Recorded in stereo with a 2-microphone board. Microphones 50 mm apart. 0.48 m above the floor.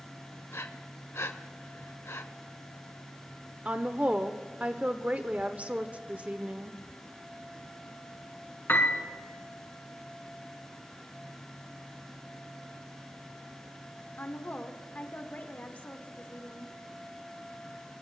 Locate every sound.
0.5 s breathing: 70° left (ahead or behind), 0.9 m
3.6 s a woman speaking: 30° right (ahead or behind), 1.0 m
8.7 s a piano: 50° left (ahead or behind), 2.5 m
14.2 s a woman speaking: 35° left (ahead or behind), 1.4 m